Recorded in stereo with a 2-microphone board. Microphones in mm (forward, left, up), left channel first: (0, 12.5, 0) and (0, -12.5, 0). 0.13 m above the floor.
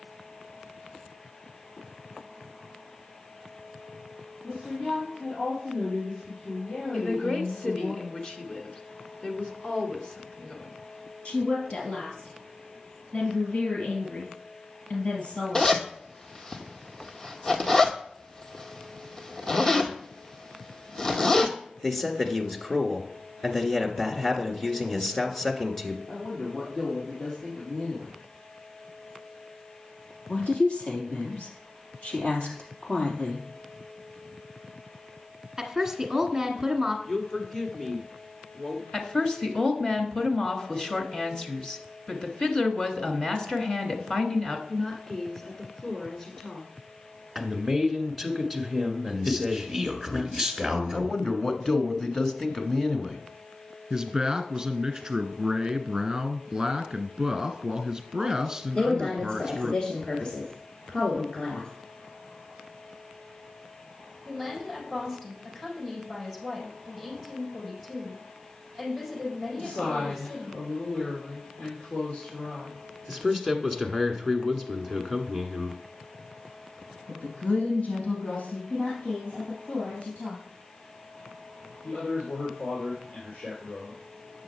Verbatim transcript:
In the great city in which he lived, there was always something going. She wept at last, then grew very angry, and then sullen. They said that he was cruel, and that he had a bad habit of using his stout sucking tube. I wonder what Dorothy does think of me anyway. What did you say, Bibbs? She asked quietly. At first the old man put him off. You'll forgive me, won't? At first the old man put him off with short answers, but the fiddler was a master hand at finding out. Do not gaze at the floor as you talk. And the maiden took it to him and Is said, he a greedy scoundrel? I wonder what Dorothy does think of me anyway. His back was a mixture of gray, brown, black, and buff, while his breast and other parts were... for exhibition purposes, probably glass. He landed at Boston, accompanied by his wife, in eighteen forty-two, and visited many of the cities. A little wearily, and closed her eye. His first step was to hire three woodsmen to accompany him. But the good and gentle Grassi do not gaze at the floor as you talk. The others were her father and her chaperone.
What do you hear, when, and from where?
4.4 s a woman speaking: 55° left (ahead or behind), 3 m
6.9 s a woman speaking: 35° left (ahead or behind), 1.4 m
11.2 s a woman speaking: 60° left (ahead or behind), 2.5 m
15.6 s a zipper: 20° left (ahead or behind), 1.2 m
21.8 s a man speaking: 15° left (ahead or behind), 1.4 m
26.1 s a man speaking: 40° left (ahead or behind), 4 m
30.3 s a woman speaking: 50° left (ahead or behind), 4 m
35.6 s a woman speaking: 15° right (ahead or behind), 1.2 m
37.0 s a woman speaking: 25° left (ahead or behind), 1.7 m
38.9 s a woman speaking: 30° left (ahead or behind), 1.6 m
44.7 s a woman speaking: 25° left (ahead or behind), 1.6 m
47.4 s a man speaking: 5° left (ahead or behind), 1.4 m
49.2 s a man speaking: centre (ahead or behind), 1.3 m
50.9 s a man speaking: 20° left (ahead or behind), 1.1 m
53.9 s a man speaking: 25° right (ahead or behind), 1.4 m
58.8 s a woman speaking: 40° left (ahead or behind), 2.0 m
64.2 s a woman speaking: 20° left (ahead or behind), 5 m
69.6 s a woman speaking: 65° left (ahead or behind), 4 m
73.1 s a man speaking: 10° left (ahead or behind), 1.1 m
77.1 s a woman speaking: 75° left (ahead or behind), 5 m
78.7 s a woman speaking: 70° left (ahead or behind), 3.5 m
81.8 s a man speaking: 65° left (ahead or behind), 2.5 m